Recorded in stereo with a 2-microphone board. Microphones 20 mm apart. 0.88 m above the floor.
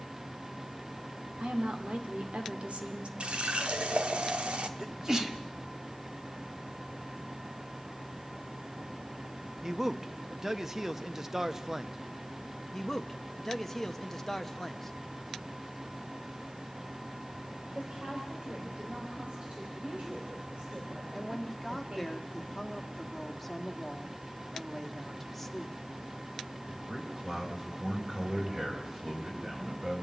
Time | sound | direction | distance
1.4 | a woman speaking | 80° right | 2 m
3.2 | a running tap | 60° right (ahead or behind) | 1.4 m
4.8 | a sneeze | 25° right (ahead or behind) | 1.9 m
9.6 | a man speaking | 25° right (ahead or behind) | 1.0 m
12.7 | a man speaking | 15° left (ahead or behind) | 1.0 m
17.8 | a woman speaking | 65° right (ahead or behind) | 4.5 m
21.1 | a woman speaking | centre (ahead or behind) | 1.8 m
26.7 | a man speaking | 40° right (ahead or behind) | 6 m